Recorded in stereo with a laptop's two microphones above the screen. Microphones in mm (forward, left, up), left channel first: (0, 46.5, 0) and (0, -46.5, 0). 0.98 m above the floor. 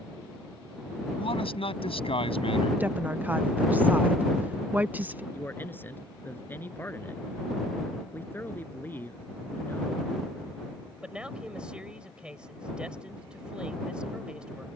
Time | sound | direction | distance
1.2 | a man speaking | 85° left | ?
2.8 | a woman speaking | 20° right (ahead or behind) | ?
5.3 | a man speaking | 20° left (ahead or behind) | ?
11.0 | a man speaking | 10° right (ahead or behind) | ?